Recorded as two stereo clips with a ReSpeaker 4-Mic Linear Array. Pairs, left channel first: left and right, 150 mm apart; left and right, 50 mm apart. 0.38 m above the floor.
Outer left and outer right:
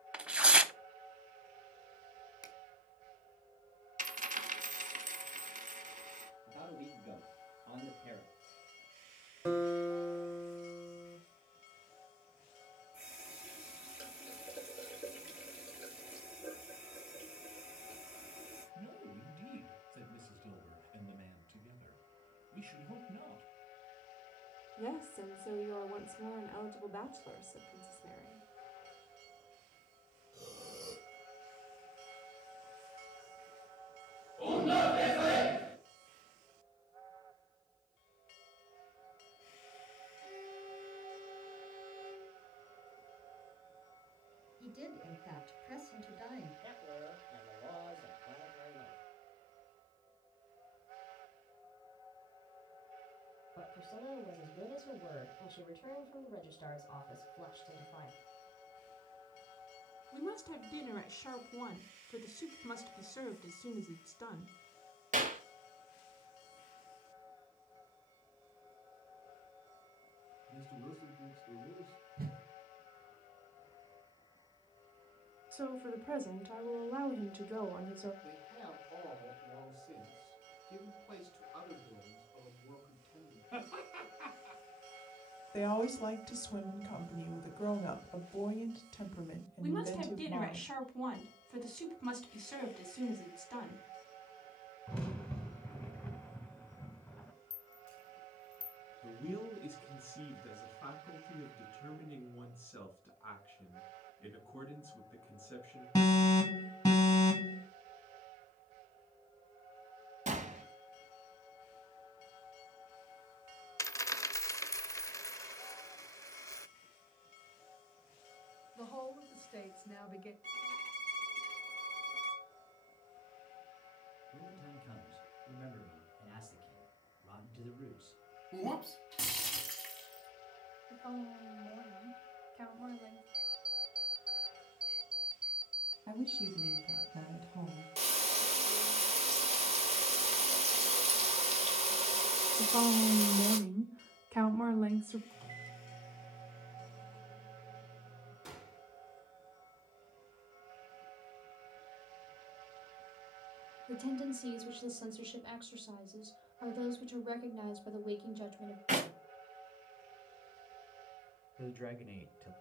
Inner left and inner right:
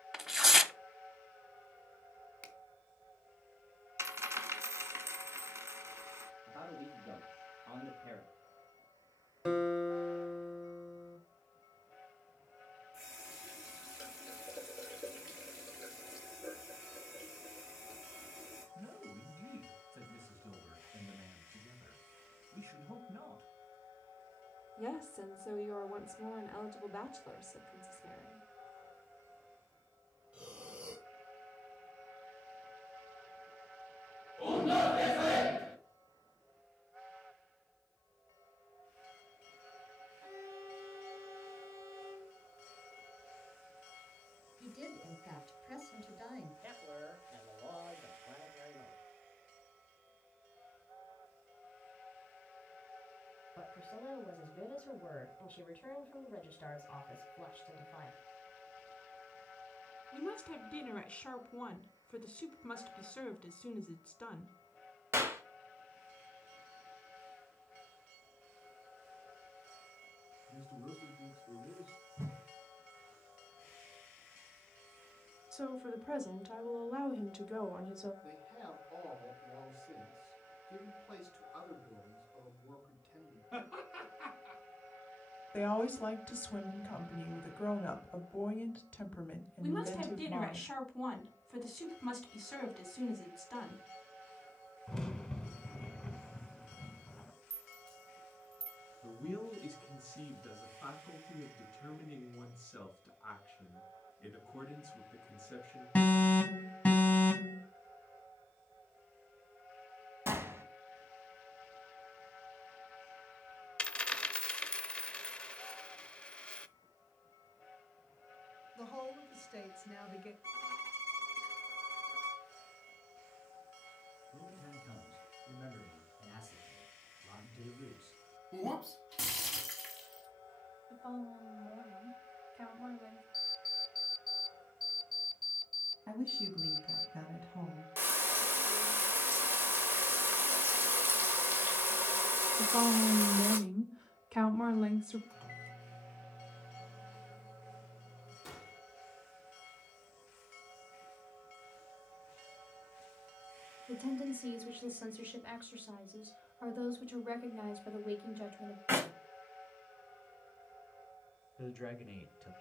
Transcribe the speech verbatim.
About a week ago, on the parrot. No, indeed, said Missus Dover and the man together. We should hope not. Yes, and so you are once more an eligible bachelor, said Princess Mary. He did, in fact, press him to dine. Kepler and the laws of planetary law. But Priscilla was as good as her word, and she returned from the registrar's office flushed and defiant. We must have dinner at sharp one, for the soup must be served as soon as it's done. Mister Wilson thinks there is. So, for the present, I will allow him to go on his own. They have all, long since, given place to other buildings of a more pretending. They always liked to swim in company with a grown-up of buoyant temperament and We must have dinner mind. At sharp one, for the soup must be served as soon as it's done. The will is conceived as a faculty of determining oneself to action in accordance with the conception. The whole of the states now begin. When the time comes, remember me and ask the king. Lock to the roost. Whoops! The following morning, Count Marlin. I wish you'd leave that gun at home. The following morning, Count Marlanx. The tendencies which the censorship exercises are those which are recognized by the waking judgment of. For the Dragon Eight to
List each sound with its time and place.
0.1 s tearing paper: 5° right (ahead or behind), 0.7 m
2.4 s a finger snap: 25° left (ahead or behind), 1.0 m
4.0 s a dropped coin: 60° right (ahead or behind), 1.0 m
6.5 s a man speaking: 70° right (ahead or behind), 3 m
9.4 s a guitar: 15° right (ahead or behind), 1.8 m
12.9 s a running tap: 10° right (ahead or behind), 5 m
18.8 s a man speaking: 60° right (ahead or behind), 2 m
24.8 s a woman speaking: 15° left (ahead or behind), 1.1 m
30.3 s breathing: 25° right (ahead or behind), 1.5 m
34.4 s a shout: centre (ahead or behind), 2.5 m
40.2 s a violin: 60° right (ahead or behind), 1.9 m
44.6 s a woman speaking: 5° right (ahead or behind), 2.5 m
46.6 s a man speaking: 30° right (ahead or behind), 1.3 m
53.6 s a woman speaking: 30° left (ahead or behind), 1.6 m
60.1 s a woman speaking: 20° left (ahead or behind), 1.3 m
65.1 s a clap: 55° right (ahead or behind), 1.8 m
70.5 s a man speaking: 15° right (ahead or behind), 4.5 m
72.2 s a whoosh: 80° right, 0.8 m
75.5 s a woman speaking: 10° right (ahead or behind), 1.4 m
78.2 s a man speaking: centre (ahead or behind), 4.5 m
83.5 s laughter: 5° right (ahead or behind), 4 m
85.5 s a woman speaking: 25° left (ahead or behind), 1.3 m
89.6 s a woman speaking: 5° left (ahead or behind), 3 m
94.9 s a crack: 5° left (ahead or behind), 1.3 m
97.5 s a rattle: 5° left (ahead or behind), 1.5 m
99.0 s a man speaking: 15° left (ahead or behind), 4.5 m
106.0 s an alarm: 25° left (ahead or behind), 2.5 m
110.3 s a gunshot: 55° right (ahead or behind), 1.0 m
113.8 s a dropped coin: 20° left (ahead or behind), 0.5 m
118.8 s a woman speaking: 10° left (ahead or behind), 1.2 m
120.4 s a violin: 55° right (ahead or behind), 3 m
124.3 s a man speaking: 5° right (ahead or behind), 4 m
128.5 s breaking glass: centre (ahead or behind), 1.8 m
130.9 s a woman speaking: centre (ahead or behind), 2.5 m
133.3 s an alarm clock: 5° right (ahead or behind), 0.6 m
136.1 s a woman speaking: 35° right (ahead or behind), 2.5 m
138.0 s frying: 45° right (ahead or behind), 1.2 m
142.6 s a woman speaking: 15° right (ahead or behind), 1.1 m
145.3 s a microwave: 35° right (ahead or behind), 1.2 m
148.4 s a gunshot: 5° right (ahead or behind), 1.5 m
153.9 s a woman speaking: 35° right (ahead or behind), 1.6 m
158.9 s a clap: 55° right (ahead or behind), 2.0 m
161.6 s a man speaking: 10° left (ahead or behind), 1.4 m